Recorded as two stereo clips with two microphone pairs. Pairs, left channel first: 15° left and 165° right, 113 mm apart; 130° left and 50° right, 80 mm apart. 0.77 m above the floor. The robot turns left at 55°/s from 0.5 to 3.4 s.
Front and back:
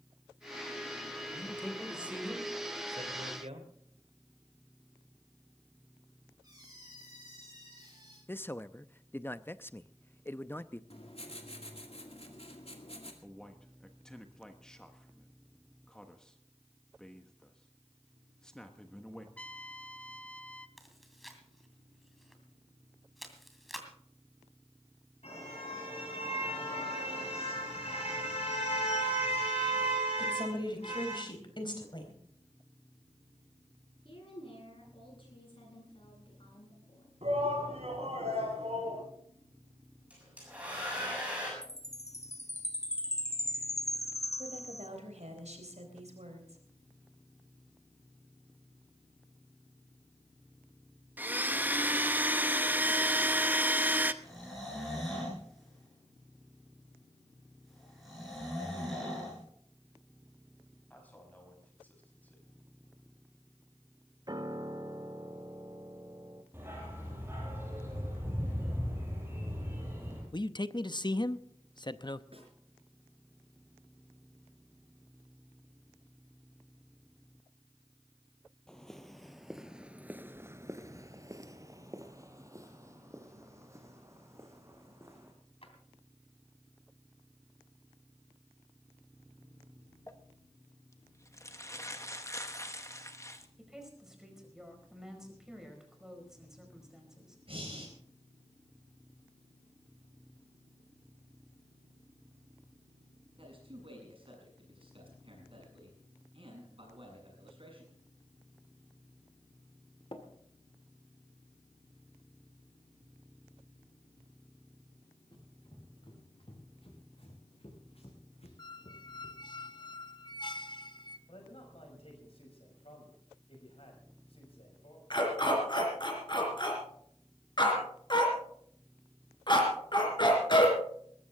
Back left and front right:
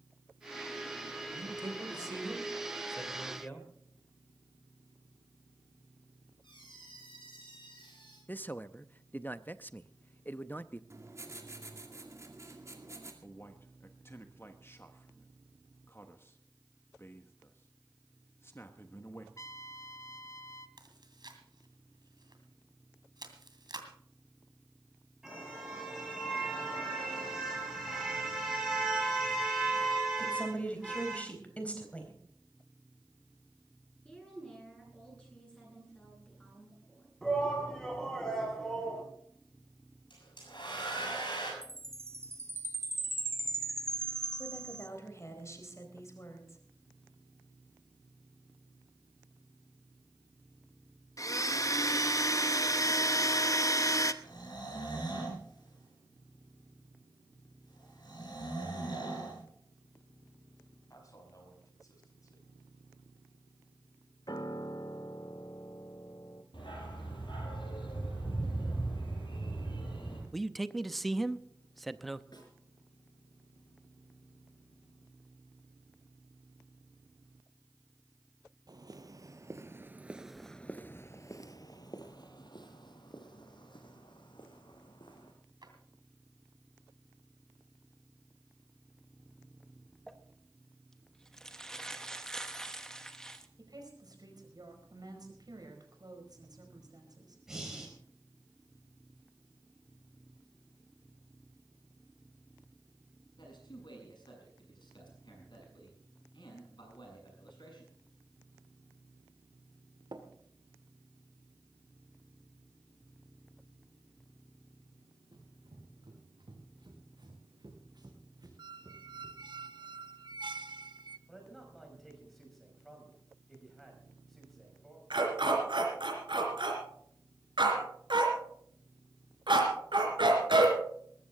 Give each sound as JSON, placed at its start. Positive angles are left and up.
{"t": 1.3, "sound": "a man speaking", "azimuth_deg": -50, "distance_m": 2.5}
{"t": 6.4, "sound": "a squeak", "azimuth_deg": 135, "distance_m": 6.5}
{"t": 8.3, "sound": "a man speaking", "azimuth_deg": 70, "distance_m": 0.6}
{"t": 10.9, "sound": "writing", "azimuth_deg": -5, "distance_m": 2.0}
{"t": 13.2, "sound": "a man speaking", "azimuth_deg": 90, "distance_m": 1.2}
{"t": 19.4, "sound": "a trumpet", "azimuth_deg": 90, "distance_m": 0.6}
{"t": 20.8, "sound": "chewing", "azimuth_deg": -75, "distance_m": 2.0}
{"t": 25.2, "sound": "a car horn", "azimuth_deg": 35, "distance_m": 9.5}
{"t": 30.2, "sound": "a woman speaking", "azimuth_deg": 60, "distance_m": 3.5}
{"t": 34.0, "sound": "a woman speaking", "azimuth_deg": 55, "distance_m": 10.0}
{"t": 37.2, "sound": "a shout", "azimuth_deg": -140, "distance_m": 7.5}
{"t": 40.1, "sound": "a hair dryer", "azimuth_deg": 115, "distance_m": 7.0}
{"t": 41.6, "sound": "a chime", "azimuth_deg": 10, "distance_m": 0.9}
{"t": 44.4, "sound": "a woman speaking", "azimuth_deg": -175, "distance_m": 3.5}
{"t": 51.2, "sound": "a blender", "azimuth_deg": 125, "distance_m": 0.7}
{"t": 54.2, "sound": "snoring", "azimuth_deg": 100, "distance_m": 8.0}
{"t": 60.9, "sound": "a man speaking", "azimuth_deg": 90, "distance_m": 4.5}
{"t": 64.3, "sound": "a piano", "azimuth_deg": 145, "distance_m": 0.8}
{"t": 66.5, "sound": "a dog barking", "azimuth_deg": 120, "distance_m": 5.5}
{"t": 70.3, "sound": "a man speaking", "azimuth_deg": 40, "distance_m": 0.6}
{"t": 72.3, "sound": "a snare drum", "azimuth_deg": 160, "distance_m": 5.5}
{"t": 78.7, "sound": "footsteps", "azimuth_deg": -70, "distance_m": 1.4}
{"t": 85.6, "sound": "a drawer", "azimuth_deg": -20, "distance_m": 3.0}
{"t": 90.1, "sound": "crumpling", "azimuth_deg": 50, "distance_m": 1.2}
{"t": 93.6, "sound": "a woman speaking", "azimuth_deg": -80, "distance_m": 5.0}
{"t": 97.5, "sound": "breathing", "azimuth_deg": -130, "distance_m": 4.0}
{"t": 103.4, "sound": "a man speaking", "azimuth_deg": 155, "distance_m": 7.0}
{"t": 110.1, "sound": "tapping", "azimuth_deg": -25, "distance_m": 2.0}
{"t": 115.3, "sound": "running footsteps", "azimuth_deg": -35, "distance_m": 6.0}
{"t": 118.6, "sound": "a squeak", "azimuth_deg": -30, "distance_m": 0.6}
{"t": 121.3, "sound": "a man speaking", "azimuth_deg": 45, "distance_m": 5.5}
{"t": 125.1, "sound": "a dog barking", "azimuth_deg": -35, "distance_m": 3.5}